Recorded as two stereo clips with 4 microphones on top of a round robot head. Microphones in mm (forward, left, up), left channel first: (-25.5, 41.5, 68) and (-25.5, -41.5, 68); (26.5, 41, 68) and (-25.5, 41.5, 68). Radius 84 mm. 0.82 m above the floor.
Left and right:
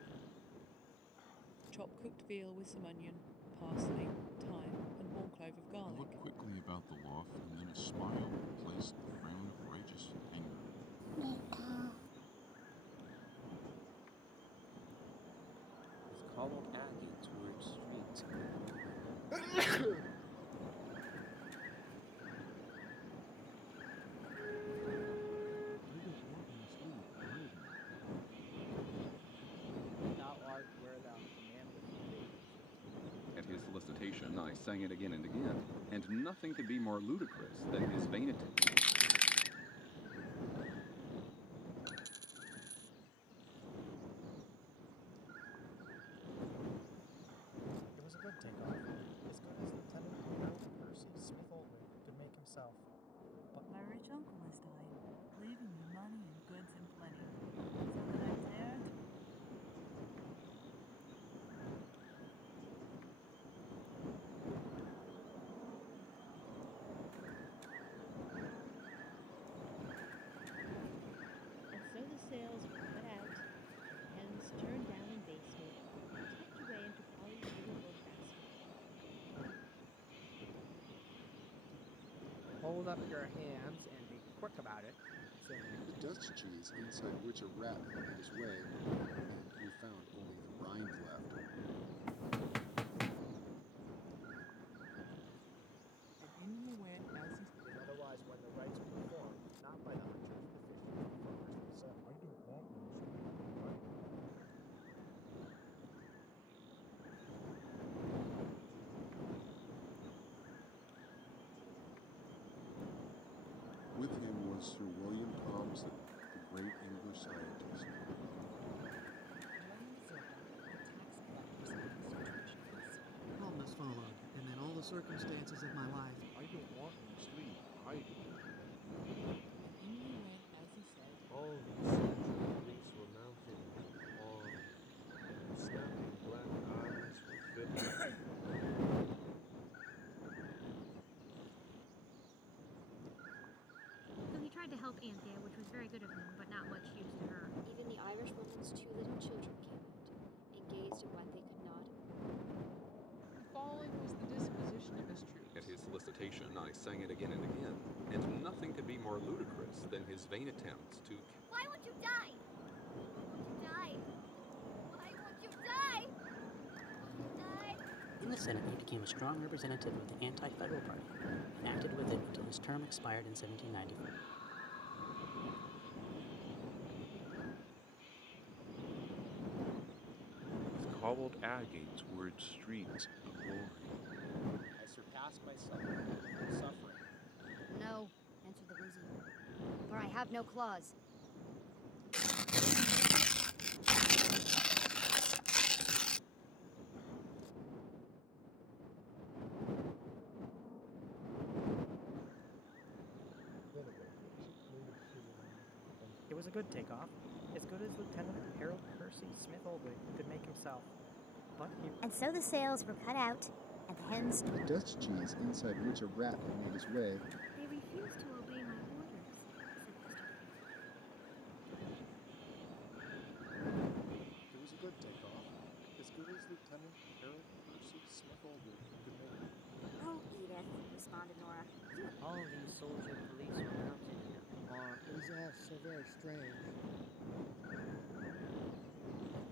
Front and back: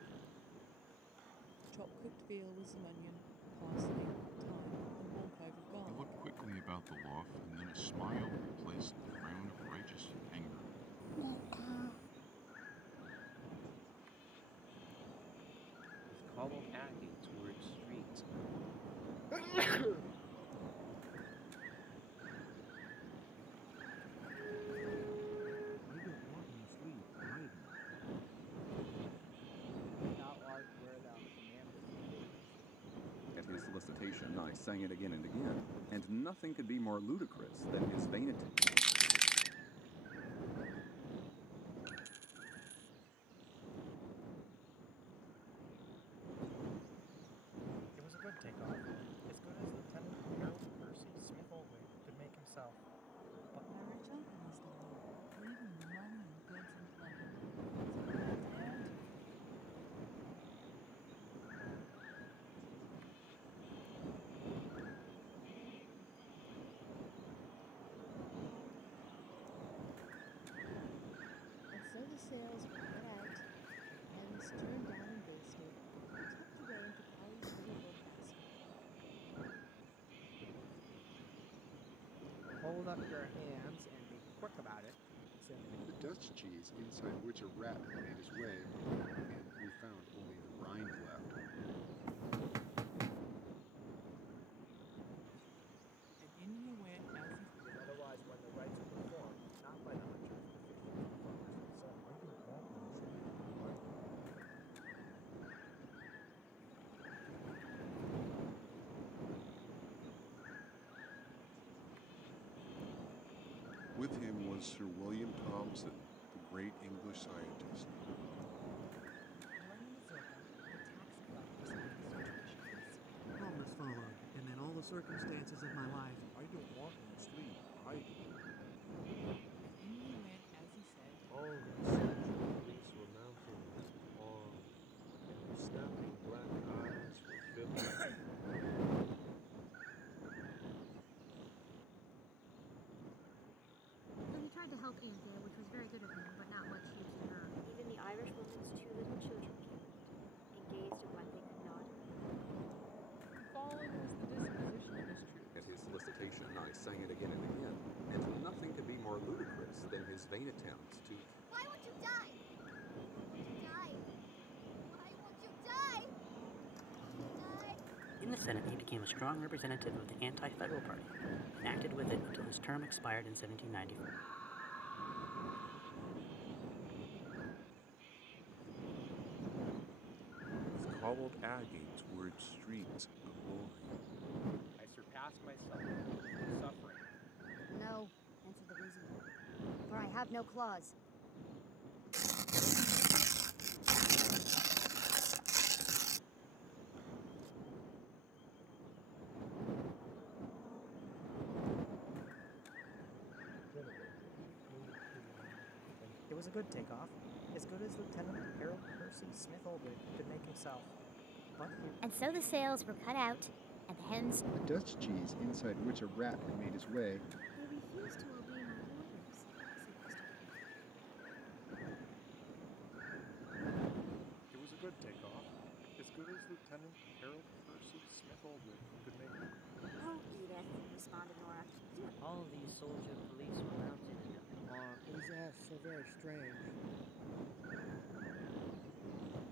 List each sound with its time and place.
1.7 s a woman speaking: 175° right
5.9 s a man speaking: 115° left
11.0 s a child speaking: 35° right
16.1 s a man speaking: 105° right
19.3 s a sneeze: straight ahead
24.4 s a flute: 160° right
25.9 s a man speaking: 45° left
30.2 s a man speaking: 155° right
33.4 s a man speaking: 10° left
38.6 s a rattle: 45° left
41.9 s a dropped coin: 135° right
48.0 s a man speaking: 120° left
53.7 s a woman speaking: 155° right
71.7 s a woman speaking: 10° right
77.4 s a gunshot: 10° left
82.6 s a man speaking: 155° right
85.9 s a man speaking: 110° right
92.1 s knocking: straight behind
96.2 s a woman speaking: 130° right
97.6 s a man speaking: 45° right
102.0 s a man speaking: 25° left
114.0 s a man speaking: 80° left
119.6 s a woman speaking: 90° right
123.4 s a man speaking: 45° right
126.3 s a man speaking: 15° right
129.6 s a woman speaking: 90° right
131.3 s a man speaking: 145° left
137.8 s a cough: 150° left
144.3 s a woman speaking: 5° left
147.7 s a woman speaking: 60° right
150.9 s a thud: 135° left
153.4 s a woman speaking: 15° left
155.6 s a man speaking: 5° right
161.5 s a shout: 160° right
166.8 s a drawer: 15° left
168.2 s a man speaking: 55° left
174.1 s a scream: 65° left
180.7 s a man speaking: 165° right
184.8 s a man speaking: 60° right
187.7 s a woman speaking: 5° right
192.1 s tearing paper: 170° left
203.7 s a man speaking: 60° right
206.3 s a man speaking: 20° right
212.0 s a woman speaking: 140° left
214.5 s a man speaking: 70° right
217.6 s a woman speaking: 165° right
224.5 s a man speaking: 60° left
228.3 s footsteps: 30° left
230.0 s a woman speaking: 150° left
232.2 s a man speaking: 35° right
235.1 s a man speaking: 140° left